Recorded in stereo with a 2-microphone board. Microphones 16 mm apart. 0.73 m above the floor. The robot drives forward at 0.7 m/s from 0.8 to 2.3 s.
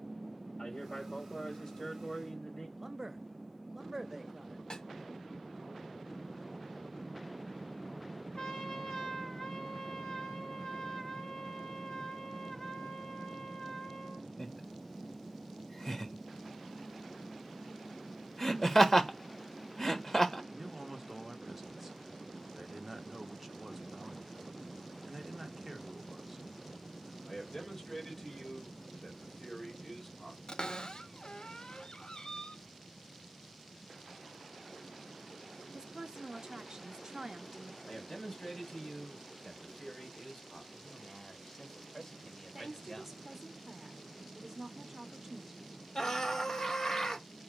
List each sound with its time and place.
0.6 s a man speaking: 55° left (ahead or behind), 2.5 m; by 2.7 s 40° left (ahead or behind), 3 m
2.8 s a man speaking: 25° right (ahead or behind), 0.5 m
4.7 s a snare drum: 55° left (ahead or behind), 0.9 m
8.3 s a trumpet: 55° left (ahead or behind), 3.5 m
14.4 s laughter: 20° left (ahead or behind), 1.2 m
20.5 s a man speaking: 15° right (ahead or behind), 1.1 m
27.2 s a man speaking: 30° left (ahead or behind), 1.8 m
30.5 s a cupboard door: 60° left (ahead or behind), 0.5 m
35.7 s a woman speaking: 40° right (ahead or behind), 0.7 m
37.8 s a man speaking: 25° left (ahead or behind), 3 m
40.7 s a man speaking: 20° left (ahead or behind), 1.3 m
42.5 s a woman speaking: 30° right (ahead or behind), 0.9 m
46.0 s a scream: 35° left (ahead or behind), 1.9 m